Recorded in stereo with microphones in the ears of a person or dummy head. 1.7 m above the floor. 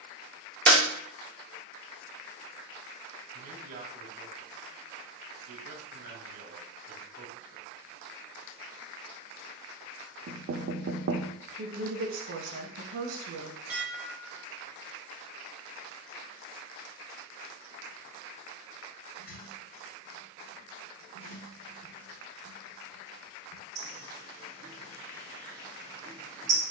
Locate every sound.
0.7 s a clap: 5° left (ahead or behind), 1.2 m
3.3 s a man speaking: 55° right (ahead or behind), 2 m
10.3 s knocking: 55° right (ahead or behind), 0.8 m
11.6 s a woman speaking: 75° right (ahead or behind), 1.3 m
13.7 s dishes clattering: 10° right (ahead or behind), 1.2 m
19.2 s a squeak: 55° left (ahead or behind), 1.4 m
23.8 s a bird: 25° right (ahead or behind), 1.6 m